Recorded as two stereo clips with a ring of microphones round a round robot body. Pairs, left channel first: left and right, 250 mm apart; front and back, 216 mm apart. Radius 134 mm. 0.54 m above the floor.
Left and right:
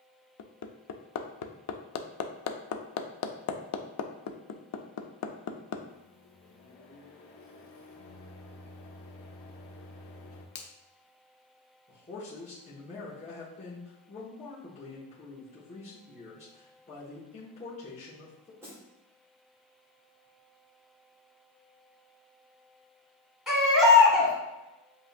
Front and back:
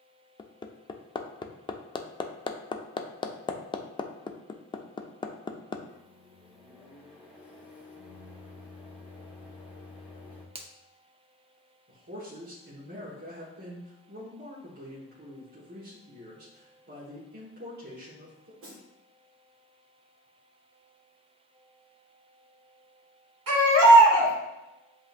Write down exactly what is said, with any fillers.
Horses in America have been remarkably improved of recent years by the importation of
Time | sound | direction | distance
0.4 | hammering | 70° left | 0.5 m
5.9 | a microwave | 95° left | 1.2 m
10.6 | a finger snap | 125° left | 0.7 m
11.9 | a man speaking | 150° left | 1.3 m
18.6 | a snare drum | 170° right | 1.3 m
23.5 | a baby crying | straight behind | 1.4 m